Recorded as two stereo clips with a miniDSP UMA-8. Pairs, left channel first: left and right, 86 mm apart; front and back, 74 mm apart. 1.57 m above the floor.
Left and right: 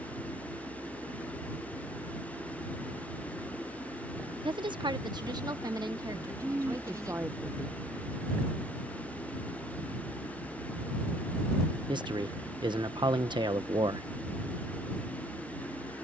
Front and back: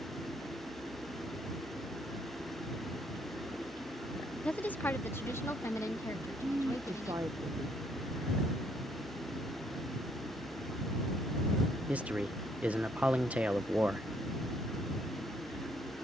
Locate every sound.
4.4 s a woman speaking: 80° right; by 7.1 s 45° right
6.1 s a woman speaking: 150° right
11.9 s a man speaking: 110° right